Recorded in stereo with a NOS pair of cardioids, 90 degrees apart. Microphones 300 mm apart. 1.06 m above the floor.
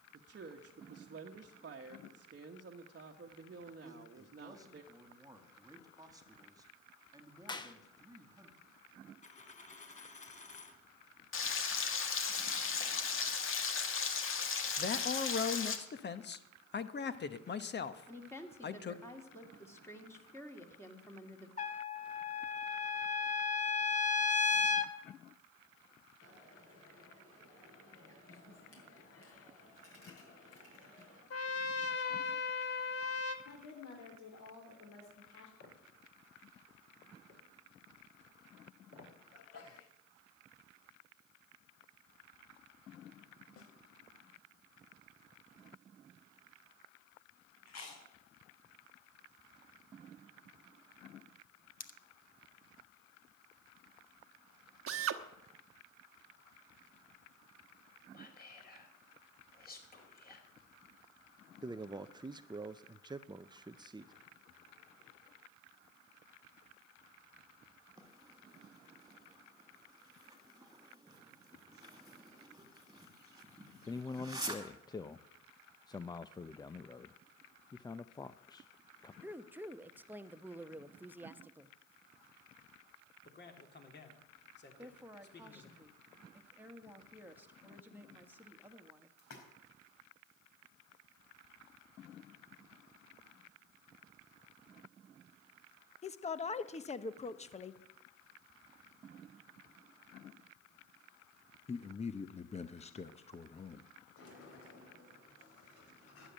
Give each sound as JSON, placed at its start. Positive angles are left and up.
{"t": 0.1, "sound": "a woman speaking", "azimuth_deg": -40, "distance_m": 1.3}
{"t": 3.8, "sound": "a man speaking", "azimuth_deg": -15, "distance_m": 2.5}
{"t": 7.5, "sound": "a clap", "azimuth_deg": 15, "distance_m": 1.3}
{"t": 9.2, "sound": "a dropped coin", "azimuth_deg": 25, "distance_m": 2.5}
{"t": 11.3, "sound": "frying", "azimuth_deg": 45, "distance_m": 2.0}
{"t": 14.8, "sound": "a man speaking", "azimuth_deg": 35, "distance_m": 1.3}
{"t": 18.1, "sound": "a woman speaking", "azimuth_deg": 10, "distance_m": 2.5}
{"t": 21.6, "sound": "a trumpet", "azimuth_deg": 25, "distance_m": 1.4}
{"t": 26.2, "sound": "a dropped coin", "azimuth_deg": 55, "distance_m": 7.0}
{"t": 31.3, "sound": "a trumpet", "azimuth_deg": 55, "distance_m": 1.6}
{"t": 33.5, "sound": "a woman speaking", "azimuth_deg": 70, "distance_m": 3.5}
{"t": 35.6, "sound": "footsteps", "azimuth_deg": 45, "distance_m": 7.5}
{"t": 39.3, "sound": "a sneeze", "azimuth_deg": 55, "distance_m": 4.5}
{"t": 43.6, "sound": "a snare drum", "azimuth_deg": 50, "distance_m": 2.0}
{"t": 47.6, "sound": "chewing", "azimuth_deg": 60, "distance_m": 6.0}
{"t": 51.8, "sound": "a pop", "azimuth_deg": 30, "distance_m": 1.2}
{"t": 54.9, "sound": "a drill", "azimuth_deg": -50, "distance_m": 1.2}
{"t": 58.1, "sound": "whispering", "azimuth_deg": 30, "distance_m": 5.0}
{"t": 61.6, "sound": "a man speaking", "azimuth_deg": -15, "distance_m": 0.5}
{"t": 68.0, "sound": "a bird", "azimuth_deg": -15, "distance_m": 2.5}
{"t": 73.9, "sound": "a man speaking", "azimuth_deg": 15, "distance_m": 0.6}
{"t": 79.2, "sound": "a woman speaking", "azimuth_deg": -5, "distance_m": 0.9}
{"t": 83.2, "sound": "a man speaking", "azimuth_deg": 35, "distance_m": 3.0}
{"t": 84.8, "sound": "a woman speaking", "azimuth_deg": -5, "distance_m": 1.7}
{"t": 89.2, "sound": "a splash", "azimuth_deg": 60, "distance_m": 5.0}
{"t": 96.0, "sound": "a woman speaking", "azimuth_deg": 25, "distance_m": 1.1}
{"t": 101.7, "sound": "a man speaking", "azimuth_deg": 20, "distance_m": 0.9}
{"t": 104.2, "sound": "a sliding door", "azimuth_deg": 55, "distance_m": 4.5}